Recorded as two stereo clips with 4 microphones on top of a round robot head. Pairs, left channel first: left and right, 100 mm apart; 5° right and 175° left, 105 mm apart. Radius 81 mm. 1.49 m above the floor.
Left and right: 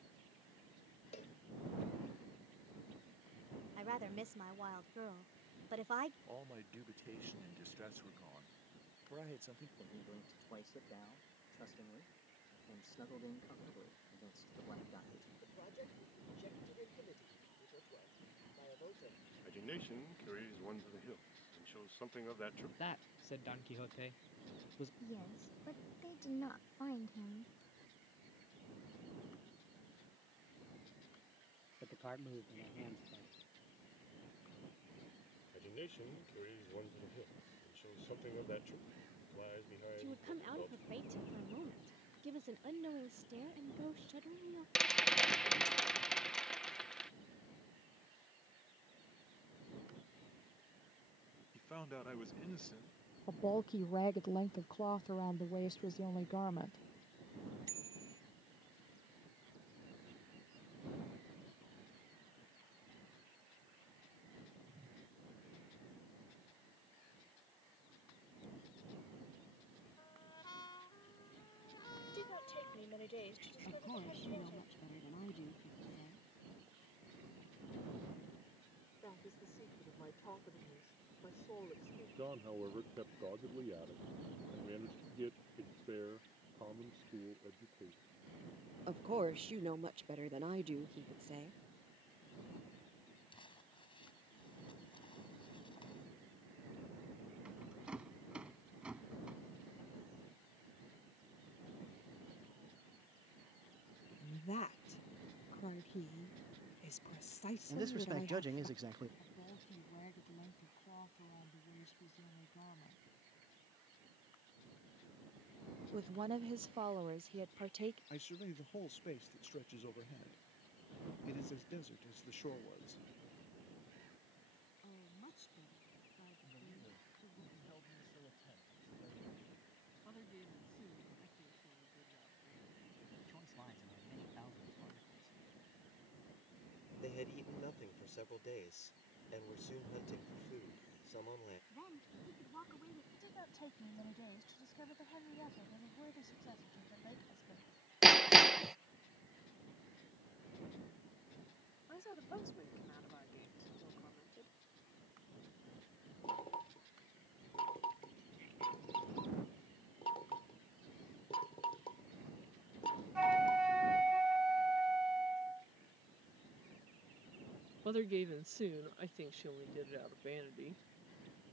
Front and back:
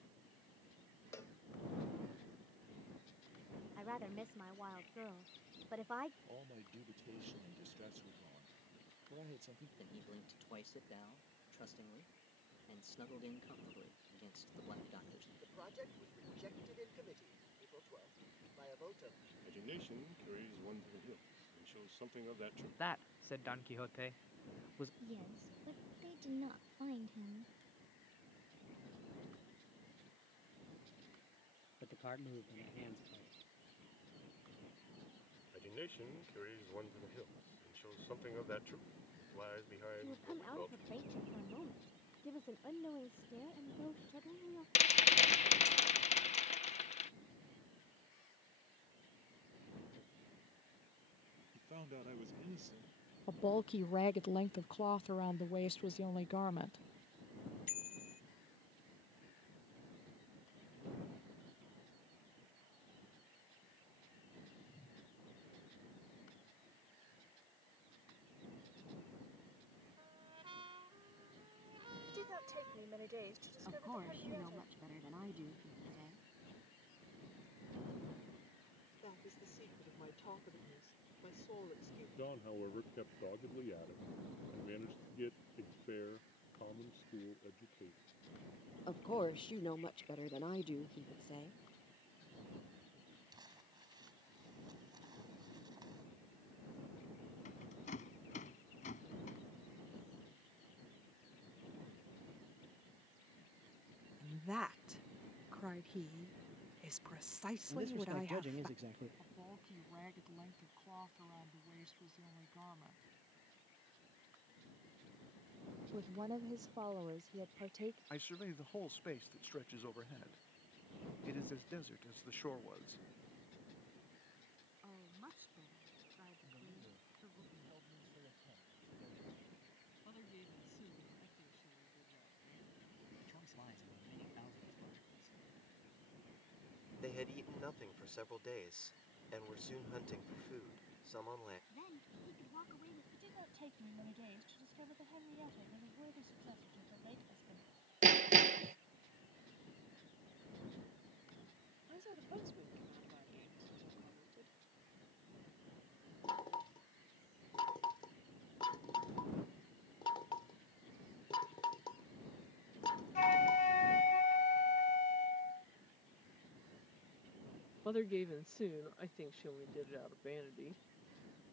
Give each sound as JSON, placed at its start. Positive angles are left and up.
{"t": 1.1, "sound": "a cowbell", "azimuth_deg": 55}
{"t": 3.8, "sound": "a woman speaking", "azimuth_deg": -105}
{"t": 6.3, "sound": "a man speaking", "azimuth_deg": -160}
{"t": 9.8, "sound": "a man speaking", "azimuth_deg": 25}
{"t": 15.4, "sound": "a man speaking", "azimuth_deg": 90}
{"t": 19.4, "sound": "a man speaking", "azimuth_deg": 165}
{"t": 22.8, "sound": "a man speaking", "azimuth_deg": 65}
{"t": 25.0, "sound": "a woman speaking", "azimuth_deg": 155}
{"t": 31.8, "sound": "a man speaking", "azimuth_deg": 5}
{"t": 35.5, "sound": "a man speaking", "azimuth_deg": 65}
{"t": 40.0, "sound": "a woman speaking", "azimuth_deg": -85}
{"t": 44.8, "sound": "a rattle", "azimuth_deg": 5}
{"t": 51.5, "sound": "a man speaking", "azimuth_deg": 170}
{"t": 53.3, "sound": "a woman speaking", "azimuth_deg": 30}
{"t": 57.7, "sound": "a bicycle bell", "azimuth_deg": -25}
{"t": 64.7, "sound": "a whoosh", "azimuth_deg": -45}
{"t": 70.0, "sound": "a trumpet", "azimuth_deg": 135}
{"t": 72.1, "sound": "a woman speaking", "azimuth_deg": 115}
{"t": 73.7, "sound": "a woman speaking", "azimuth_deg": 100}
{"t": 79.0, "sound": "a woman speaking", "azimuth_deg": 20}
{"t": 82.2, "sound": "a man speaking", "azimuth_deg": -25}
{"t": 88.9, "sound": "a woman speaking", "azimuth_deg": -55}
{"t": 93.3, "sound": "crumpling", "azimuth_deg": 125}
{"t": 97.5, "sound": "a rattle", "azimuth_deg": -5}
{"t": 104.2, "sound": "a woman speaking", "azimuth_deg": 90}
{"t": 107.7, "sound": "a man speaking", "azimuth_deg": -140}
{"t": 109.2, "sound": "a woman speaking", "azimuth_deg": 90}
{"t": 115.9, "sound": "a woman speaking", "azimuth_deg": -120}
{"t": 118.1, "sound": "a man speaking", "azimuth_deg": 70}
{"t": 124.8, "sound": "a woman speaking", "azimuth_deg": 100}
{"t": 126.4, "sound": "a man speaking", "azimuth_deg": 140}
{"t": 130.1, "sound": "a woman speaking", "azimuth_deg": 5}
{"t": 133.2, "sound": "a man speaking", "azimuth_deg": 0}
{"t": 137.0, "sound": "a man speaking", "azimuth_deg": 75}
{"t": 141.7, "sound": "a woman speaking", "azimuth_deg": 10}
{"t": 143.1, "sound": "a woman speaking", "azimuth_deg": 140}
{"t": 148.0, "sound": "hammering", "azimuth_deg": -175}
{"t": 151.9, "sound": "a woman speaking", "azimuth_deg": 155}
{"t": 156.2, "sound": "knocking", "azimuth_deg": 35}
{"t": 163.2, "sound": "a flute", "azimuth_deg": -5}
{"t": 167.8, "sound": "a woman speaking", "azimuth_deg": -90}